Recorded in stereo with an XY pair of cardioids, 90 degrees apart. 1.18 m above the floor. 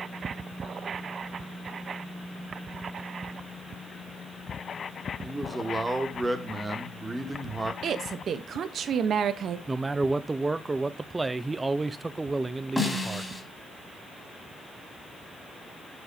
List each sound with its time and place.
5.2 s a man speaking: 20° right, 1.6 m
7.8 s a woman speaking: 60° right, 1.1 m
9.7 s a man speaking: 20° right, 0.7 m
12.8 s a snare drum: 15° left, 2.5 m